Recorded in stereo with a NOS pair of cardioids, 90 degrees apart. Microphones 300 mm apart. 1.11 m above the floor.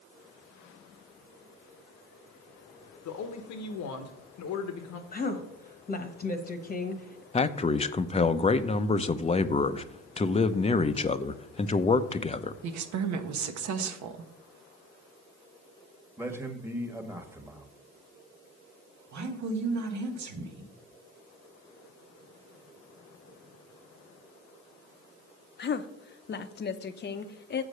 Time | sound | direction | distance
3.0 | a man speaking | 70° left | 1.0 m
5.1 | a woman speaking | 30° left | 1.0 m
7.3 | a man speaking | 20° left | 0.6 m
12.6 | a woman speaking | 70° right | 1.1 m
16.2 | a man speaking | 5° right | 1.3 m
19.1 | a woman speaking | 65° right | 1.7 m
25.6 | a woman speaking | 35° left | 0.7 m